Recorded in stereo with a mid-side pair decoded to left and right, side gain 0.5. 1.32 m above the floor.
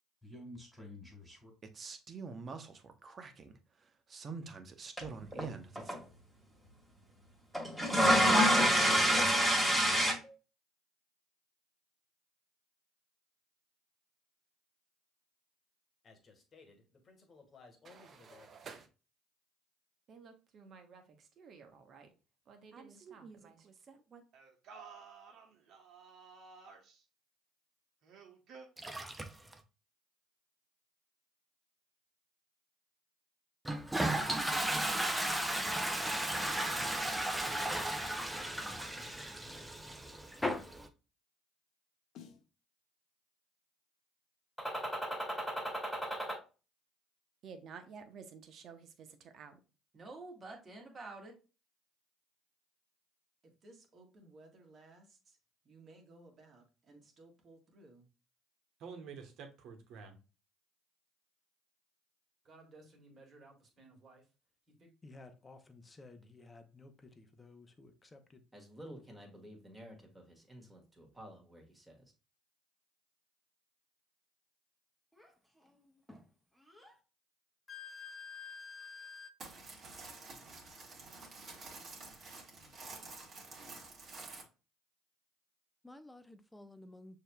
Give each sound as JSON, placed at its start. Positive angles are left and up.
{"t": 0.2, "sound": "a man speaking", "azimuth_deg": -5, "distance_m": 2.5}
{"t": 1.6, "sound": "a man speaking", "azimuth_deg": -40, "distance_m": 0.8}
{"t": 5.0, "sound": "a toilet flushing", "azimuth_deg": 0, "distance_m": 1.8}
{"t": 10.2, "sound": "a cowbell", "azimuth_deg": 5, "distance_m": 1.4}
{"t": 16.0, "sound": "a man speaking", "azimuth_deg": 40, "distance_m": 1.4}
{"t": 17.9, "sound": "a sliding door", "azimuth_deg": -45, "distance_m": 0.5}
{"t": 20.1, "sound": "a woman speaking", "azimuth_deg": -50, "distance_m": 1.1}
{"t": 22.7, "sound": "a woman speaking", "azimuth_deg": -40, "distance_m": 0.8}
{"t": 24.3, "sound": "singing", "azimuth_deg": -65, "distance_m": 1.1}
{"t": 28.8, "sound": "a splash", "azimuth_deg": -10, "distance_m": 0.6}
{"t": 33.6, "sound": "a toilet flushing", "azimuth_deg": -10, "distance_m": 0.7}
{"t": 40.4, "sound": "hammering", "azimuth_deg": 15, "distance_m": 0.7}
{"t": 42.1, "sound": "a snare drum", "azimuth_deg": 70, "distance_m": 0.6}
{"t": 44.6, "sound": "a gunshot", "azimuth_deg": 5, "distance_m": 2.0}
{"t": 47.4, "sound": "a woman speaking", "azimuth_deg": -55, "distance_m": 0.8}
{"t": 49.9, "sound": "a woman speaking", "azimuth_deg": -30, "distance_m": 1.7}
{"t": 53.4, "sound": "a woman speaking", "azimuth_deg": -45, "distance_m": 1.5}
{"t": 58.8, "sound": "a man speaking", "azimuth_deg": -70, "distance_m": 1.2}
{"t": 62.5, "sound": "a man speaking", "azimuth_deg": -40, "distance_m": 1.9}
{"t": 65.0, "sound": "a man speaking", "azimuth_deg": 20, "distance_m": 0.8}
{"t": 68.5, "sound": "a man speaking", "azimuth_deg": -10, "distance_m": 1.7}
{"t": 75.1, "sound": "a child speaking", "azimuth_deg": 5, "distance_m": 1.1}
{"t": 77.7, "sound": "a flute", "azimuth_deg": 30, "distance_m": 0.5}
{"t": 79.4, "sound": "crumpling", "azimuth_deg": -45, "distance_m": 1.7}
{"t": 85.8, "sound": "a woman speaking", "azimuth_deg": 10, "distance_m": 0.5}